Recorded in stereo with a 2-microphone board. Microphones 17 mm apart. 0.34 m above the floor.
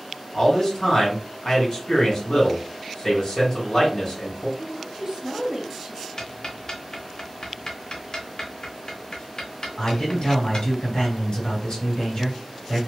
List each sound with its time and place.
0.3 s a man speaking: 35° left (ahead or behind), 1.8 m
4.6 s a woman speaking: 45° right (ahead or behind), 1.2 m
6.2 s ticking: 40° left (ahead or behind), 0.7 m
9.8 s a man speaking: 50° left (ahead or behind), 1.7 m